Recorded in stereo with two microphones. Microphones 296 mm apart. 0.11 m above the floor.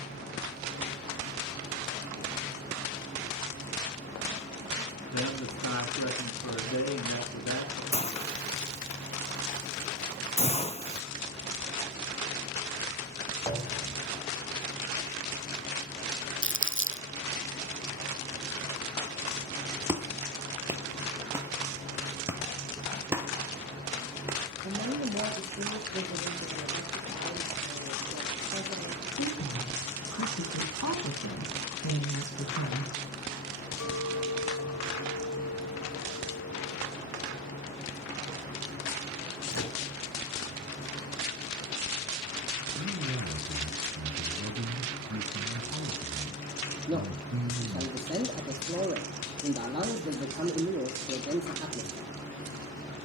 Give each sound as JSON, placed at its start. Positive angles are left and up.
{"t": 5.1, "sound": "a man speaking", "side_deg": 65, "distance_m": 5.5}
{"t": 7.9, "sound": "a hiss", "side_deg": 20, "distance_m": 1.1}
{"t": 13.4, "sound": "a thud", "side_deg": 15, "distance_m": 5.5}
{"t": 16.4, "sound": "crumpling", "side_deg": -45, "distance_m": 0.9}
{"t": 19.9, "sound": "a clap", "side_deg": -10, "distance_m": 1.8}
{"t": 24.6, "sound": "a woman speaking", "side_deg": -30, "distance_m": 8.0}
{"t": 29.2, "sound": "a woman speaking", "side_deg": 60, "distance_m": 5.5}
{"t": 33.8, "sound": "a clink", "side_deg": 60, "distance_m": 5.5}
{"t": 39.5, "sound": "a microwave", "side_deg": 50, "distance_m": 2.5}
{"t": 42.8, "sound": "a man speaking", "side_deg": -55, "distance_m": 5.0}
{"t": 46.9, "sound": "a man speaking", "side_deg": -15, "distance_m": 4.0}